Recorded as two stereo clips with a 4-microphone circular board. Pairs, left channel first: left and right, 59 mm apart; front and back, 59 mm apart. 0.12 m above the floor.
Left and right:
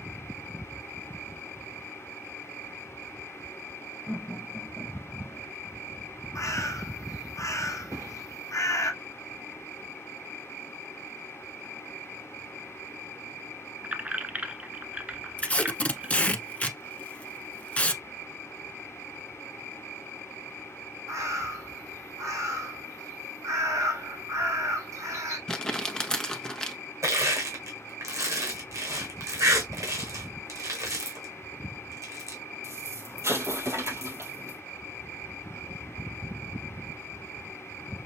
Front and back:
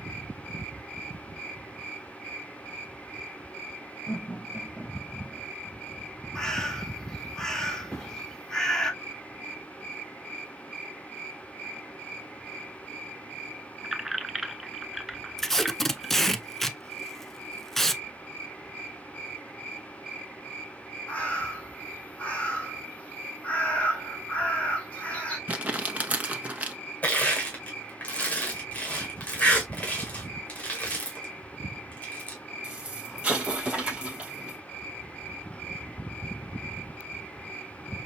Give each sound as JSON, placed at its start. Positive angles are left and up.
{"t": 4.1, "sound": "laughter", "azimuth_deg": -30, "distance_m": 1.2}
{"t": 6.3, "sound": "a bird", "azimuth_deg": 80, "distance_m": 0.8}
{"t": 7.9, "sound": "a thud", "azimuth_deg": -75, "distance_m": 2.0}
{"t": 13.8, "sound": "keys jangling", "azimuth_deg": -95, "distance_m": 0.7}
{"t": 15.4, "sound": "tape being pulled", "azimuth_deg": 75, "distance_m": 0.5}
{"t": 21.1, "sound": "a bird", "azimuth_deg": -65, "distance_m": 2.5}
{"t": 25.5, "sound": "crumpling", "azimuth_deg": 150, "distance_m": 1.0}
{"t": 27.0, "sound": "crushing", "azimuth_deg": -65, "distance_m": 2.0}
{"t": 32.6, "sound": "an explosion", "azimuth_deg": -110, "distance_m": 3.5}